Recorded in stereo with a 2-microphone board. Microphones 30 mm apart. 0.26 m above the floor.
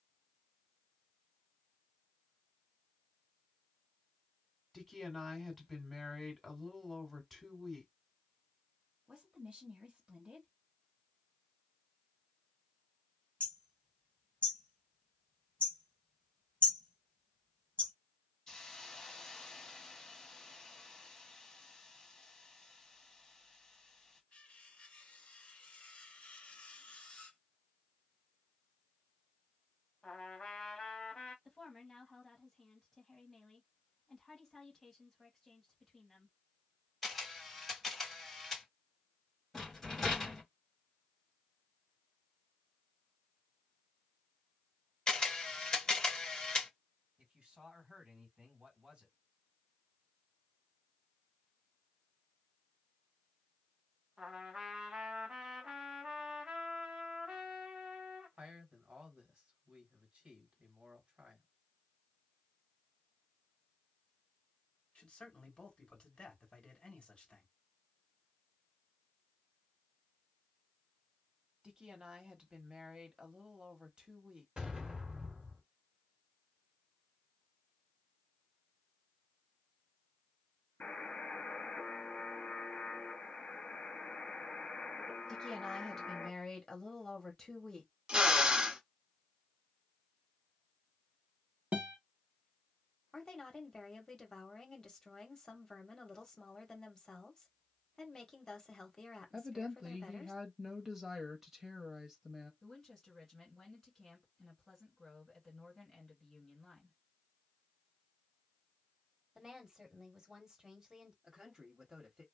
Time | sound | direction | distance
4.7 | a woman speaking | 5° left (ahead or behind) | 1.6 m
9.1 | a woman speaking | 35° right (ahead or behind) | 1.1 m
13.4 | hammering | 50° left (ahead or behind) | 2 m
18.5 | a hiss | 20° left (ahead or behind) | 0.9 m
24.3 | cutlery clinking | 45° left (ahead or behind) | 1.2 m
30.0 | a trumpet | 30° left (ahead or behind) | 0.9 m
31.4 | a woman speaking | 5° left (ahead or behind) | 1.4 m
37.0 | a camera shutter | centre (ahead or behind) | 1.8 m
39.5 | a rattle | 10° left (ahead or behind) | 2 m
45.1 | a camera shutter | 30° left (ahead or behind) | 1.3 m
47.2 | a man speaking | 45° right (ahead or behind) | 2.0 m
54.2 | a trumpet | 30° right (ahead or behind) | 1.3 m
58.4 | a man speaking | 50° right (ahead or behind) | 1.5 m
65.0 | a man speaking | 40° left (ahead or behind) | 2 m
71.6 | a woman speaking | 30° right (ahead or behind) | 1.0 m
74.6 | an explosion | 35° right (ahead or behind) | 1.9 m
80.8 | a buzzer | 55° left (ahead or behind) | 2 m
85.3 | a woman speaking | 10° left (ahead or behind) | 1.0 m
88.1 | a drill | 40° right (ahead or behind) | 0.8 m
91.7 | a guitar | 60° right (ahead or behind) | 0.9 m
93.1 | a woman speaking | 20° left (ahead or behind) | 1.0 m
99.3 | a woman speaking | 15° right (ahead or behind) | 0.9 m
102.6 | a woman speaking | 10° left (ahead or behind) | 2.5 m
109.3 | a woman speaking | 20° right (ahead or behind) | 1.5 m
111.2 | a man speaking | 20° right (ahead or behind) | 1.0 m